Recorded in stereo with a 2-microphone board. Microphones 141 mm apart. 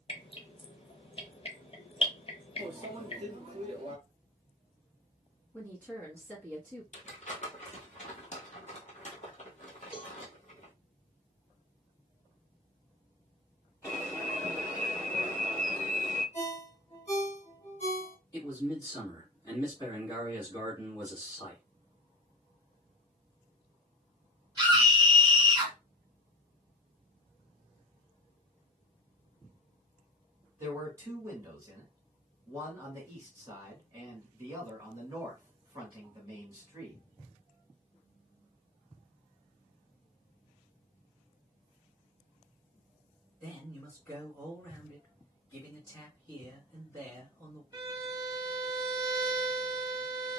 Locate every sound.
0.1 s dripping: 40° left (ahead or behind), 0.6 m
2.6 s a microwave: 40° right (ahead or behind), 1.2 m
5.5 s a woman speaking: 15° left (ahead or behind), 1.0 m
6.9 s crumpling: 50° left (ahead or behind), 1.3 m
9.9 s a cowbell: 30° left (ahead or behind), 1.5 m
13.8 s an alarm: 20° left (ahead or behind), 1.6 m
16.3 s a ringtone: 55° left (ahead or behind), 1.4 m
18.3 s a man speaking: 25° left (ahead or behind), 1.7 m
24.6 s a scream: 30° right (ahead or behind), 1.3 m
30.6 s a man speaking: 20° right (ahead or behind), 1.2 m
43.4 s a man speaking: 20° left (ahead or behind), 2 m
47.7 s a violin: 25° right (ahead or behind), 0.5 m